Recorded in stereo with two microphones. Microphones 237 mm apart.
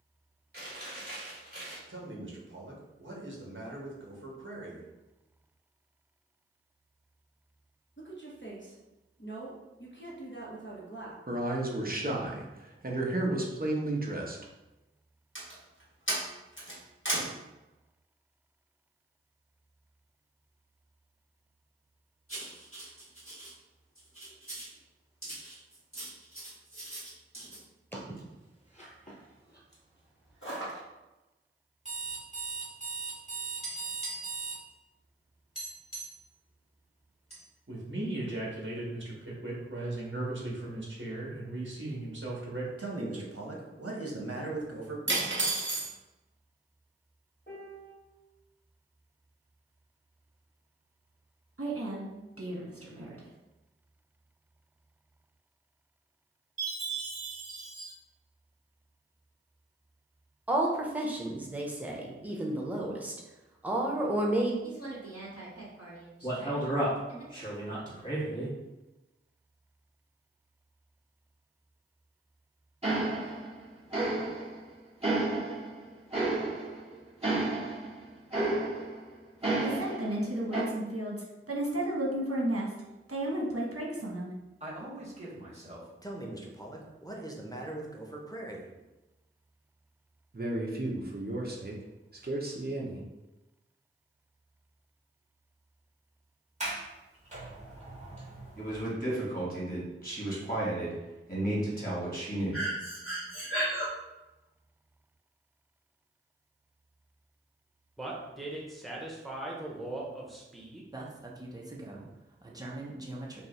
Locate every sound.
0.5 s chewing: 40° right (ahead or behind), 2 m
1.9 s a man speaking: 55° right (ahead or behind), 1.2 m
8.0 s a woman speaking: 50° left (ahead or behind), 1.1 m
11.3 s a man speaking: 40° right (ahead or behind), 0.8 m
15.3 s a door slam: 55° left (ahead or behind), 1.2 m
22.3 s writing: 65° left (ahead or behind), 2.0 m
27.9 s footsteps: 5° left (ahead or behind), 1.1 m; by 30.8 s 55° left (ahead or behind), 2 m
31.9 s an alarm clock: 30° right (ahead or behind), 1.4 m
33.6 s tapping: 65° left (ahead or behind), 1.9 m
37.7 s a man speaking: 55° right (ahead or behind), 1.4 m
42.8 s a man speaking: 75° right (ahead or behind), 1.1 m
45.1 s cutlery clinking: 50° right (ahead or behind), 0.7 m
47.5 s a piano: 45° left (ahead or behind), 1.2 m
51.6 s a woman speaking: 70° right (ahead or behind), 1.2 m
56.6 s a chime: 35° right (ahead or behind), 1.8 m
60.5 s a woman speaking: 5° right (ahead or behind), 0.7 m
64.6 s a woman speaking: 85° left, 1.7 m
66.2 s a man speaking: 30° left (ahead or behind), 2.0 m
72.8 s ticking: 25° right (ahead or behind), 1.8 m
79.6 s a woman speaking: 70° right (ahead or behind), 1.1 m
84.6 s a man speaking: 25° right (ahead or behind), 1.4 m
86.0 s a man speaking: 15° left (ahead or behind), 0.7 m
90.3 s a man speaking: 40° right (ahead or behind), 0.7 m
96.6 s a sliding door: 30° right (ahead or behind), 1.5 m
98.6 s a man speaking: 40° left (ahead or behind), 1.7 m
102.5 s breathing: 60° left (ahead or behind), 1.6 m
108.0 s a man speaking: centre (ahead or behind), 0.6 m
110.9 s a man speaking: 15° right (ahead or behind), 0.8 m